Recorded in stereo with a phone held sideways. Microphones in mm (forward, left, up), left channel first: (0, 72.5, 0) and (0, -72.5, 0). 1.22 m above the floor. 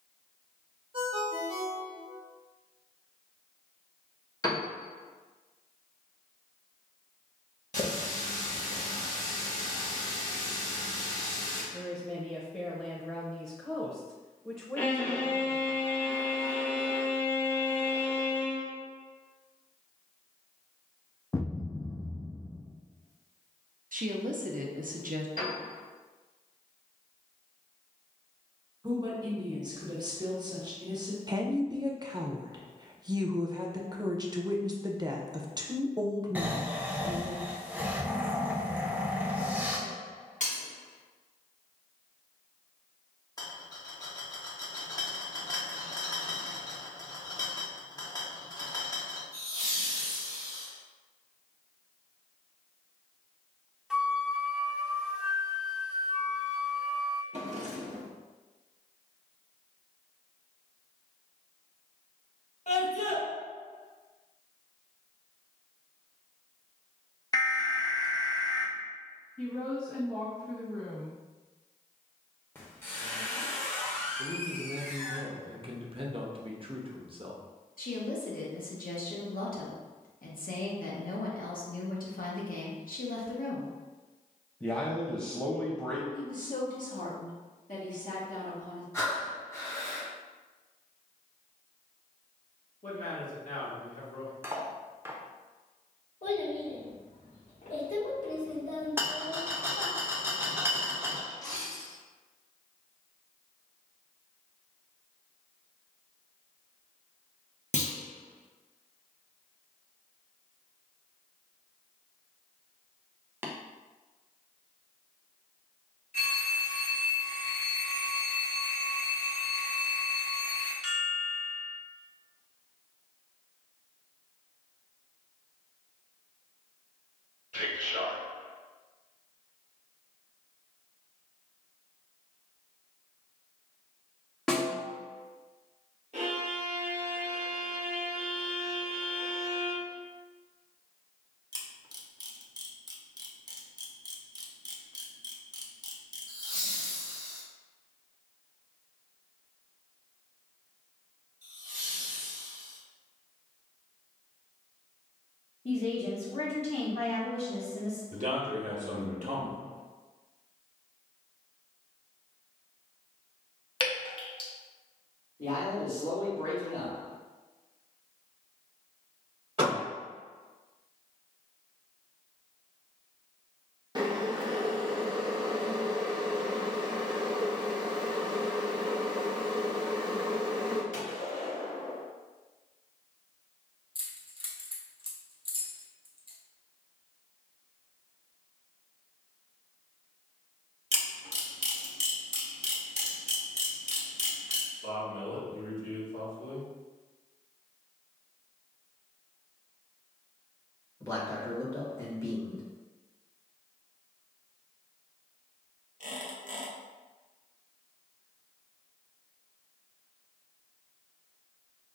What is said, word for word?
There is many a fair land round these coasts, which waits for She elicited a suggestion. Who but Indians could have spilled such innocent... Can you be a coward? You who have had the courage to witness the death of two old men. He rose and walked through the room. Louise is a man who knows and can depend on to be true to himself. She elicited a suggestion of Loto, and saying that no one else knew where to find the gang, she left the room. The island is slowly breaking. He was so disheartened that he sat down upon his... What matters it now that we have Rowan? Bueno, miren. Estamos presentando... Take a shot. These agents were entertained by abolitionists in this... The doctor has some tongue. The island is slowly breaking up. Bob Millett, you reviewed thoughtfully. The Black Doctor looked up and beamed.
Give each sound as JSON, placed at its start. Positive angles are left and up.
{"t": 0.9, "sound": "a ringtone", "side_deg": -35, "distance_m": 1.2}
{"t": 4.4, "sound": "a piano", "side_deg": 25, "distance_m": 1.0}
{"t": 7.7, "sound": "a running tap", "side_deg": 60, "distance_m": 1.1}
{"t": 11.7, "sound": "a woman speaking", "side_deg": 15, "distance_m": 0.6}
{"t": 14.8, "sound": "a violin", "side_deg": 15, "distance_m": 0.7}
{"t": 21.3, "sound": "a thud", "side_deg": 20, "distance_m": 0.5}
{"t": 23.9, "sound": "a woman speaking", "side_deg": -70, "distance_m": 0.6}
{"t": 25.4, "sound": "a piano", "side_deg": 70, "distance_m": 1.9}
{"t": 28.8, "sound": "a woman speaking", "side_deg": -30, "distance_m": 1.1}
{"t": 31.3, "sound": "a woman speaking", "side_deg": -30, "distance_m": 0.5}
{"t": 36.4, "sound": "snoring", "side_deg": -10, "distance_m": 0.5}
{"t": 40.4, "sound": "breaking glass", "side_deg": 55, "distance_m": 1.0}
{"t": 43.4, "sound": "a rattle", "side_deg": 25, "distance_m": 0.9}
{"t": 49.3, "sound": "laughter", "side_deg": 85, "distance_m": 1.1}
{"t": 53.9, "sound": "a flute", "side_deg": -5, "distance_m": 0.5}
{"t": 57.3, "sound": "a drawer", "side_deg": -55, "distance_m": 0.7}
{"t": 62.7, "sound": "a scream", "side_deg": 50, "distance_m": 1.2}
{"t": 67.3, "sound": "an alarm", "side_deg": 25, "distance_m": 0.5}
{"t": 69.4, "sound": "a woman speaking", "side_deg": 5, "distance_m": 1.3}
{"t": 72.5, "sound": "a squeak", "side_deg": 15, "distance_m": 0.9}
{"t": 74.2, "sound": "a man speaking", "side_deg": -40, "distance_m": 0.6}
{"t": 77.8, "sound": "a woman speaking", "side_deg": 75, "distance_m": 1.0}
{"t": 84.6, "sound": "a man speaking", "side_deg": 20, "distance_m": 0.7}
{"t": 86.1, "sound": "a woman speaking", "side_deg": 65, "distance_m": 1.5}
{"t": 88.9, "sound": "breathing", "side_deg": 20, "distance_m": 1.4}
{"t": 92.8, "sound": "a man speaking", "side_deg": 65, "distance_m": 1.5}
{"t": 94.4, "sound": "cutlery clinking", "side_deg": -15, "distance_m": 0.5}
{"t": 96.2, "sound": "a child speaking", "side_deg": 60, "distance_m": 1.6}
{"t": 99.0, "sound": "a rattle", "side_deg": -15, "distance_m": 0.8}
{"t": 101.3, "sound": "a dropped coin", "side_deg": 25, "distance_m": 0.6}
{"t": 107.7, "sound": "a clunk", "side_deg": 55, "distance_m": 0.8}
{"t": 113.4, "sound": "tapping", "side_deg": -15, "distance_m": 0.6}
{"t": 116.1, "sound": "a phone ringing", "side_deg": 55, "distance_m": 1.5}
{"t": 120.8, "sound": "a chime", "side_deg": -5, "distance_m": 0.6}
{"t": 127.5, "sound": "a man speaking", "side_deg": -65, "distance_m": 1.1}
{"t": 134.5, "sound": "a snare drum", "side_deg": 5, "distance_m": 1.1}
{"t": 136.1, "sound": "a violin", "side_deg": -55, "distance_m": 0.9}
{"t": 141.5, "sound": "a camera shutter", "side_deg": -30, "distance_m": 0.5}
{"t": 146.3, "sound": "laughter", "side_deg": -40, "distance_m": 0.5}
{"t": 151.4, "sound": "laughter", "side_deg": -60, "distance_m": 1.2}
{"t": 155.7, "sound": "a woman speaking", "side_deg": 45, "distance_m": 1.4}
{"t": 158.1, "sound": "a man speaking", "side_deg": -60, "distance_m": 1.0}
{"t": 163.8, "sound": "dripping", "side_deg": 35, "distance_m": 0.8}
{"t": 165.4, "sound": "a man speaking", "side_deg": 70, "distance_m": 2.0}
{"t": 169.6, "sound": "a door slam", "side_deg": -40, "distance_m": 1.2}
{"t": 173.9, "sound": "boiling", "side_deg": -30, "distance_m": 0.7}
{"t": 180.9, "sound": "a gunshot", "side_deg": 60, "distance_m": 1.0}
{"t": 183.9, "sound": "keys jangling", "side_deg": -40, "distance_m": 0.7}
{"t": 190.9, "sound": "a camera shutter", "side_deg": -50, "distance_m": 1.1}
{"t": 194.8, "sound": "a man speaking", "side_deg": 75, "distance_m": 1.6}
{"t": 201.0, "sound": "a man speaking", "side_deg": 20, "distance_m": 1.2}
{"t": 206.0, "sound": "a squeak", "side_deg": -65, "distance_m": 0.7}